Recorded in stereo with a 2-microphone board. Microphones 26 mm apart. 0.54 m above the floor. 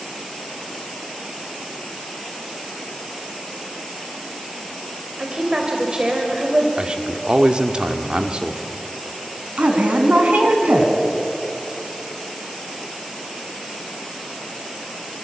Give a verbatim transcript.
I came back to the chair and I was... I should be always in time when I'm a soldier. I've had my haircut.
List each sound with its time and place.
5.2 s a woman speaking: 35° right (ahead or behind), 3 m
6.8 s a man speaking: 40° right (ahead or behind), 1.6 m
9.6 s a woman speaking: 75° right (ahead or behind), 4.5 m